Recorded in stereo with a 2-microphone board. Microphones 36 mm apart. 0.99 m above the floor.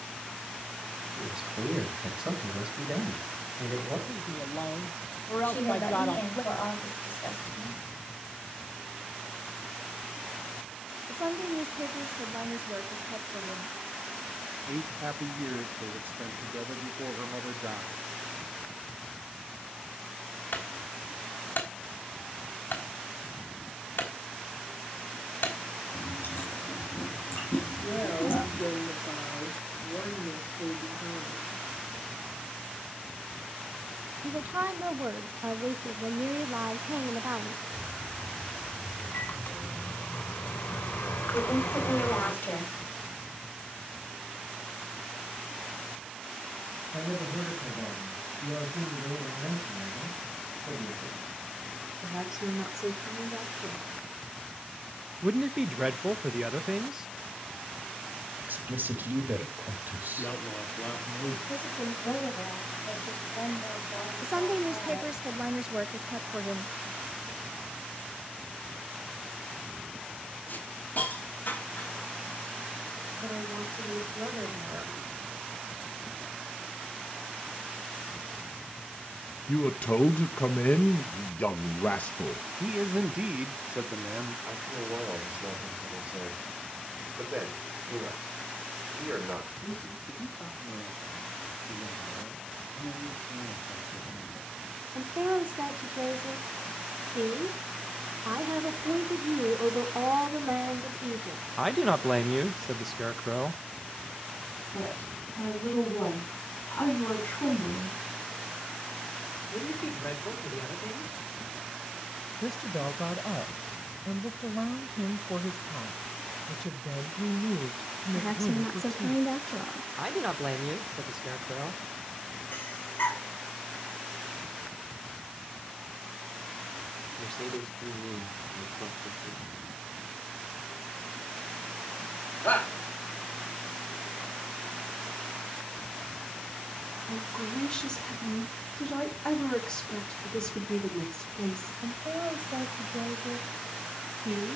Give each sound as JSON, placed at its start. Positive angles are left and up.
{"t": 1.2, "sound": "a man speaking", "side_deg": -25, "distance_m": 4.0}
{"t": 4.1, "sound": "a man speaking", "side_deg": 50, "distance_m": 0.6}
{"t": 5.4, "sound": "a woman speaking", "side_deg": 80, "distance_m": 6.0}
{"t": 11.1, "sound": "a woman speaking", "side_deg": -70, "distance_m": 1.0}
{"t": 14.7, "sound": "a man speaking", "side_deg": -70, "distance_m": 0.8}
{"t": 20.5, "sound": "a clunk", "side_deg": 75, "distance_m": 3.5}
{"t": 25.9, "sound": "chewing", "side_deg": 80, "distance_m": 7.0}
{"t": 27.8, "sound": "a woman speaking", "side_deg": 60, "distance_m": 2.0}
{"t": 34.2, "sound": "a woman speaking", "side_deg": -60, "distance_m": 0.8}
{"t": 37.7, "sound": "a microwave", "side_deg": 80, "distance_m": 3.0}
{"t": 41.3, "sound": "a woman speaking", "side_deg": 75, "distance_m": 5.0}
{"t": 46.9, "sound": "a man speaking", "side_deg": 0, "distance_m": 4.5}
{"t": 52.0, "sound": "a woman speaking", "side_deg": -15, "distance_m": 2.5}
{"t": 55.2, "sound": "a man speaking", "side_deg": -15, "distance_m": 0.6}
{"t": 58.4, "sound": "a woman speaking", "side_deg": -70, "distance_m": 2.0}
{"t": 60.2, "sound": "a man speaking", "side_deg": 50, "distance_m": 1.5}
{"t": 61.5, "sound": "a woman speaking", "side_deg": 60, "distance_m": 7.0}
{"t": 64.2, "sound": "a woman speaking", "side_deg": -20, "distance_m": 0.6}
{"t": 70.5, "sound": "a hiss", "side_deg": 60, "distance_m": 7.5}
{"t": 73.2, "sound": "a woman speaking", "side_deg": -65, "distance_m": 4.0}
{"t": 79.5, "sound": "a man speaking", "side_deg": 45, "distance_m": 0.6}
{"t": 82.6, "sound": "a man speaking", "side_deg": -35, "distance_m": 0.8}
{"t": 84.5, "sound": "a man speaking", "side_deg": -35, "distance_m": 4.0}
{"t": 89.6, "sound": "a man speaking", "side_deg": 60, "distance_m": 1.9}
{"t": 95.0, "sound": "a woman speaking", "side_deg": -55, "distance_m": 1.3}
{"t": 101.6, "sound": "a man speaking", "side_deg": -5, "distance_m": 0.6}
{"t": 104.7, "sound": "a woman speaking", "side_deg": 70, "distance_m": 7.0}
{"t": 109.5, "sound": "a man speaking", "side_deg": 65, "distance_m": 3.5}
{"t": 112.4, "sound": "a woman speaking", "side_deg": 10, "distance_m": 0.7}
{"t": 118.2, "sound": "a woman speaking", "side_deg": 10, "distance_m": 1.4}
{"t": 120.0, "sound": "a man speaking", "side_deg": -20, "distance_m": 0.8}
{"t": 122.5, "sound": "breathing", "side_deg": 75, "distance_m": 5.5}
{"t": 127.2, "sound": "a man speaking", "side_deg": 15, "distance_m": 2.0}
{"t": 132.4, "sound": "a shout", "side_deg": 65, "distance_m": 3.5}
{"t": 137.1, "sound": "a woman speaking", "side_deg": 25, "distance_m": 3.0}
{"t": 141.8, "sound": "a woman speaking", "side_deg": -65, "distance_m": 1.5}